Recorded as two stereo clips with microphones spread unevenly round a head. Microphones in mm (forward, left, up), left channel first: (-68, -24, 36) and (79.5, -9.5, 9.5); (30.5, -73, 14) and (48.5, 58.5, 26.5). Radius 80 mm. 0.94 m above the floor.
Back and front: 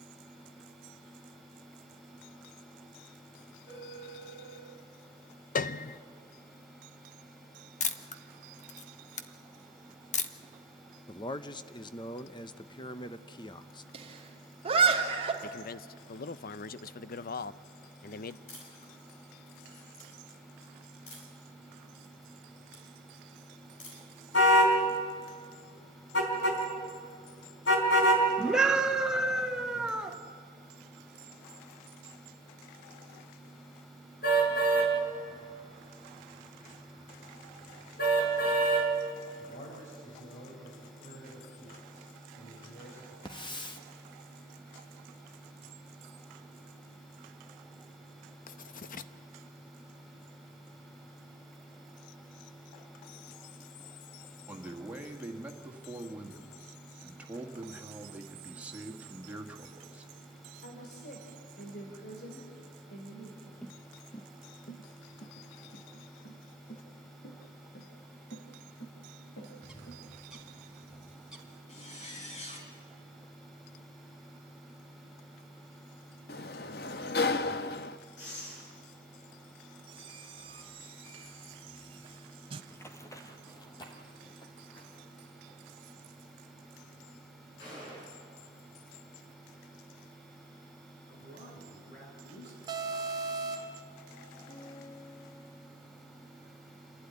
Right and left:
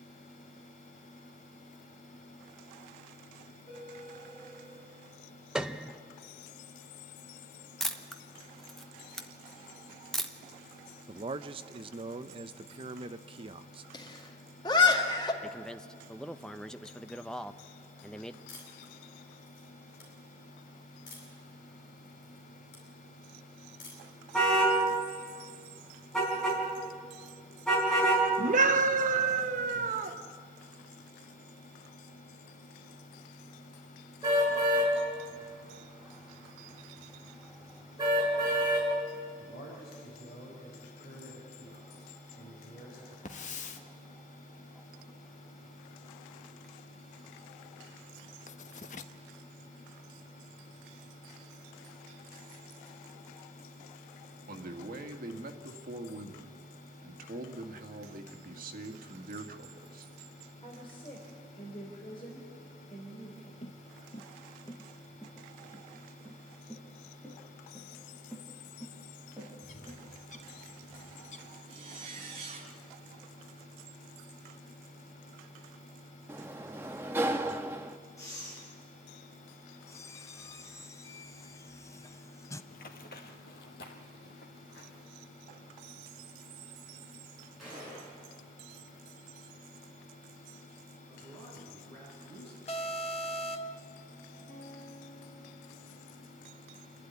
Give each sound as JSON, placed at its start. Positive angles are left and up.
{"t": 3.7, "sound": "a phone ringing", "azimuth_deg": -165, "distance_m": 9.5}
{"t": 5.5, "sound": "a piano", "azimuth_deg": 170, "distance_m": 0.6}
{"t": 7.8, "sound": "a camera shutter", "azimuth_deg": -175, "distance_m": 1.0}
{"t": 11.1, "sound": "a man speaking", "azimuth_deg": 125, "distance_m": 0.7}
{"t": 13.9, "sound": "laughter", "azimuth_deg": -40, "distance_m": 2.5}
{"t": 15.4, "sound": "a man speaking", "azimuth_deg": 180, "distance_m": 0.5}
{"t": 18.5, "sound": "a camera shutter", "azimuth_deg": -135, "distance_m": 8.5}
{"t": 24.3, "sound": "a car horn", "azimuth_deg": 175, "distance_m": 4.0}
{"t": 28.4, "sound": "a scream", "azimuth_deg": 85, "distance_m": 1.3}
{"t": 34.2, "sound": "a car horn", "azimuth_deg": 150, "distance_m": 5.0}
{"t": 39.4, "sound": "a man speaking", "azimuth_deg": -140, "distance_m": 5.0}
{"t": 43.2, "sound": "a hiss", "azimuth_deg": -110, "distance_m": 1.6}
{"t": 48.5, "sound": "writing", "azimuth_deg": -140, "distance_m": 0.7}
{"t": 54.5, "sound": "a man speaking", "azimuth_deg": 85, "distance_m": 1.9}
{"t": 60.6, "sound": "a woman speaking", "azimuth_deg": -160, "distance_m": 3.5}
{"t": 63.6, "sound": "footsteps", "azimuth_deg": -105, "distance_m": 1.1}
{"t": 69.6, "sound": "a bird", "azimuth_deg": -75, "distance_m": 2.5}
{"t": 71.7, "sound": "a zipper", "azimuth_deg": 135, "distance_m": 3.0}
{"t": 76.3, "sound": "a sliding door", "azimuth_deg": 160, "distance_m": 0.6}
{"t": 78.2, "sound": "breathing", "azimuth_deg": -170, "distance_m": 6.0}
{"t": 79.9, "sound": "a squeak", "azimuth_deg": -40, "distance_m": 0.8}
{"t": 82.7, "sound": "running footsteps", "azimuth_deg": -110, "distance_m": 1.5}
{"t": 87.6, "sound": "a gunshot", "azimuth_deg": 170, "distance_m": 9.5}
{"t": 91.1, "sound": "a man speaking", "azimuth_deg": -170, "distance_m": 8.5}
{"t": 92.7, "sound": "an alarm", "azimuth_deg": -60, "distance_m": 1.9}
{"t": 94.5, "sound": "a guitar", "azimuth_deg": -145, "distance_m": 7.0}